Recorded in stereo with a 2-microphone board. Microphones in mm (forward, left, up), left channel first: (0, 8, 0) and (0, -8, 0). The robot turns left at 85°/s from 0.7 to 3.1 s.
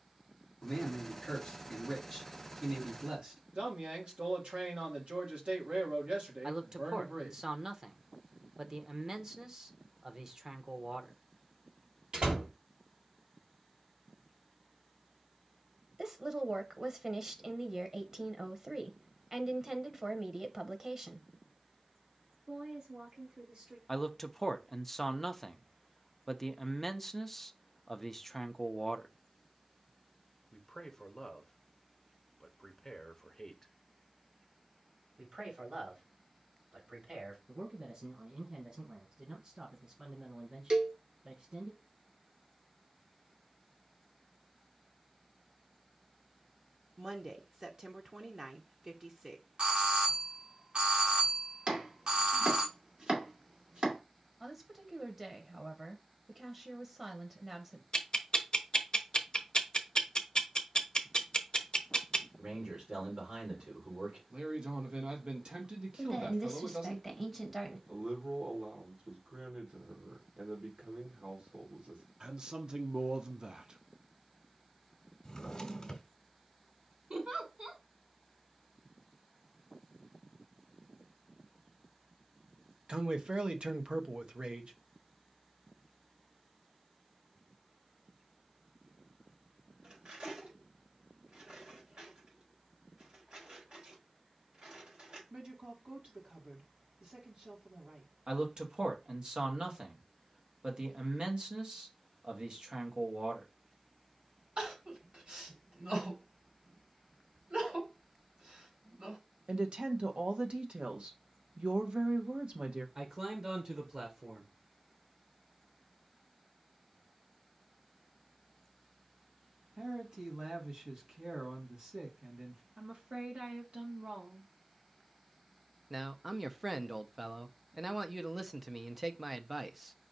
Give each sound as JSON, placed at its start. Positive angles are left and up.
{"t": 0.6, "sound": "a man speaking", "azimuth_deg": 110, "distance_m": 1.9}
{"t": 3.5, "sound": "a man speaking", "side_deg": -75, "distance_m": 1.6}
{"t": 6.4, "sound": "a man speaking", "side_deg": -35, "distance_m": 0.7}
{"t": 12.1, "sound": "a door slam", "side_deg": -65, "distance_m": 1.9}
{"t": 16.0, "sound": "a woman speaking", "side_deg": -30, "distance_m": 0.9}
{"t": 22.5, "sound": "a woman speaking", "side_deg": -60, "distance_m": 1.0}
{"t": 23.9, "sound": "a man speaking", "side_deg": 10, "distance_m": 0.6}
{"t": 30.5, "sound": "a man speaking", "side_deg": 15, "distance_m": 0.8}
{"t": 35.2, "sound": "a man speaking", "side_deg": -85, "distance_m": 3.0}
{"t": 37.5, "sound": "a man speaking", "side_deg": -45, "distance_m": 1.9}
{"t": 40.7, "sound": "a cowbell", "side_deg": -40, "distance_m": 0.7}
{"t": 47.0, "sound": "a woman speaking", "side_deg": -40, "distance_m": 0.7}
{"t": 49.6, "sound": "a doorbell", "side_deg": -65, "distance_m": 1.2}
{"t": 51.7, "sound": "chopping", "side_deg": -75, "distance_m": 2.5}
{"t": 54.4, "sound": "a woman speaking", "side_deg": -30, "distance_m": 0.9}
{"t": 57.9, "sound": "ticking", "side_deg": 45, "distance_m": 0.9}
{"t": 62.4, "sound": "a man speaking", "side_deg": -75, "distance_m": 3.0}
{"t": 64.3, "sound": "a man speaking", "side_deg": -55, "distance_m": 1.1}
{"t": 66.0, "sound": "a woman speaking", "side_deg": -10, "distance_m": 1.6}
{"t": 67.9, "sound": "a man speaking", "side_deg": -70, "distance_m": 1.7}
{"t": 72.2, "sound": "a man speaking", "side_deg": -40, "distance_m": 0.6}
{"t": 75.2, "sound": "a drawer", "side_deg": 30, "distance_m": 1.2}
{"t": 77.1, "sound": "a giggle", "side_deg": -80, "distance_m": 3.0}
{"t": 82.9, "sound": "a man speaking", "side_deg": -60, "distance_m": 0.8}
{"t": 89.8, "sound": "cutlery clinking", "side_deg": -75, "distance_m": 3.5}
{"t": 95.3, "sound": "a woman speaking", "side_deg": -70, "distance_m": 1.7}
{"t": 98.3, "sound": "a man speaking", "side_deg": -45, "distance_m": 1.2}
{"t": 104.6, "sound": "crying", "side_deg": -75, "distance_m": 3.5}
{"t": 109.5, "sound": "a woman speaking", "side_deg": -65, "distance_m": 1.0}
{"t": 113.0, "sound": "a man speaking", "side_deg": -50, "distance_m": 1.1}
{"t": 119.8, "sound": "a man speaking", "side_deg": -50, "distance_m": 1.7}
{"t": 122.8, "sound": "a woman speaking", "side_deg": -85, "distance_m": 1.6}
{"t": 125.9, "sound": "a man speaking", "side_deg": -10, "distance_m": 0.5}